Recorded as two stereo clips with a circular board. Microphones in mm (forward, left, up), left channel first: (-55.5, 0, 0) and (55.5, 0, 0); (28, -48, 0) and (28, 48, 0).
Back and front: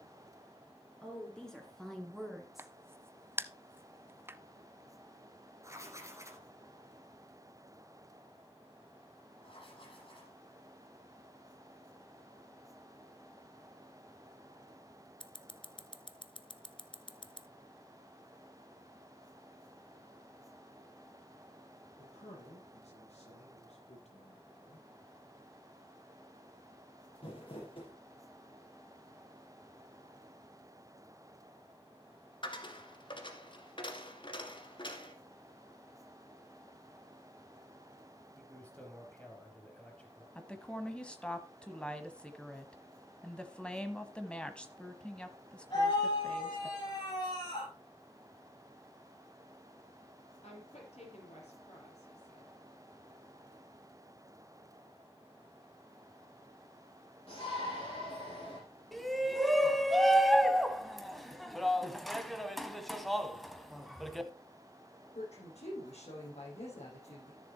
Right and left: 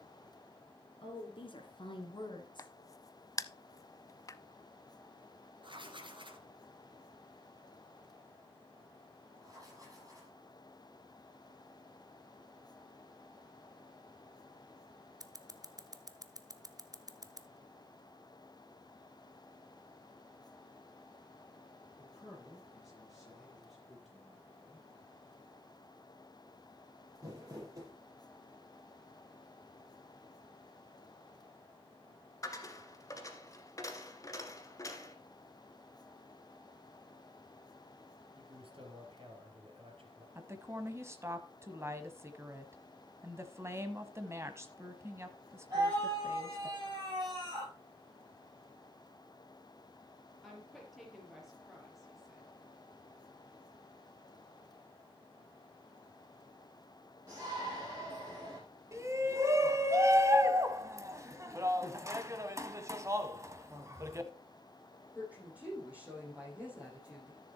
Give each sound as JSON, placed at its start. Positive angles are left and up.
{"t": 1.0, "sound": "a woman speaking", "azimuth_deg": -100, "distance_m": 3.5}
{"t": 2.6, "sound": "a crack", "azimuth_deg": -60, "distance_m": 0.5}
{"t": 5.6, "sound": "writing", "azimuth_deg": 60, "distance_m": 1.8}
{"t": 9.4, "sound": "writing", "azimuth_deg": 140, "distance_m": 9.0}
{"t": 15.2, "sound": "scissors", "azimuth_deg": 135, "distance_m": 0.7}
{"t": 22.0, "sound": "a man speaking", "azimuth_deg": 180, "distance_m": 6.0}
{"t": 27.1, "sound": "crumpling", "azimuth_deg": 145, "distance_m": 5.0}
{"t": 32.4, "sound": "a dropped coin", "azimuth_deg": -140, "distance_m": 1.5}
{"t": 38.4, "sound": "a man speaking", "azimuth_deg": 100, "distance_m": 4.0}
{"t": 40.4, "sound": "a woman speaking", "azimuth_deg": 110, "distance_m": 1.2}
{"t": 45.7, "sound": "a scream", "azimuth_deg": 145, "distance_m": 6.5}
{"t": 50.4, "sound": "a woman speaking", "azimuth_deg": 180, "distance_m": 5.0}
{"t": 57.3, "sound": "a shout", "azimuth_deg": 150, "distance_m": 8.5}
{"t": 58.9, "sound": "a shout", "azimuth_deg": 90, "distance_m": 1.2}
{"t": 65.2, "sound": "a woman speaking", "azimuth_deg": 165, "distance_m": 7.5}